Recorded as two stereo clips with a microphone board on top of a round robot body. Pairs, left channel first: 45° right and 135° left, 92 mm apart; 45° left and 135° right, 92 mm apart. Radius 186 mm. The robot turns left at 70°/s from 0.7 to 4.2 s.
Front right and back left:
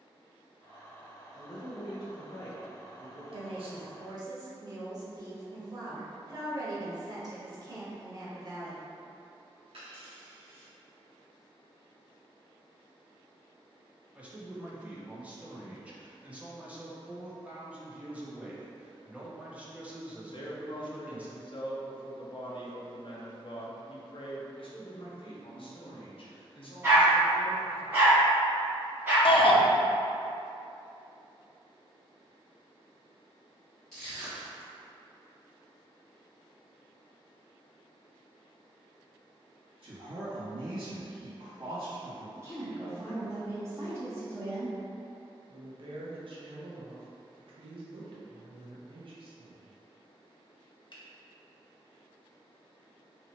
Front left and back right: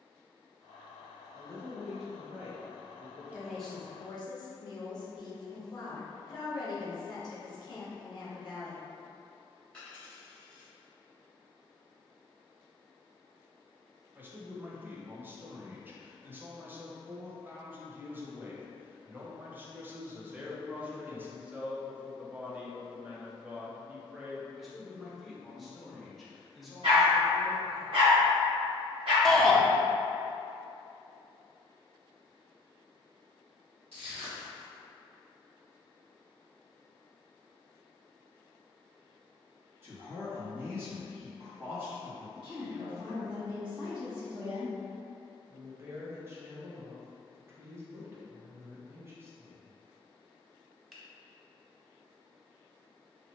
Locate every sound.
1.3 s a woman speaking: straight ahead, 1.0 m; by 3.2 s 135° right, 1.0 m
3.3 s a woman speaking: 150° left, 0.9 m; by 8.9 s 90° left, 0.9 m
9.7 s a dropped coin: 125° left, 1.1 m
14.2 s a man speaking: 170° right, 0.9 m
20.3 s a man speaking: 60° right, 0.6 m
24.6 s a man speaking: 45° right, 1.0 m
26.8 s a dog barking: 155° right, 1.4 m
29.2 s a shout: 40° right, 0.6 m
33.9 s crushing: 130° right, 1.5 m
39.8 s a man speaking: 160° left, 1.9 m
42.4 s a woman speaking: 165° right, 1.9 m
45.5 s a woman speaking: 160° left, 0.7 m
50.9 s a finger snap: 40° right, 1.0 m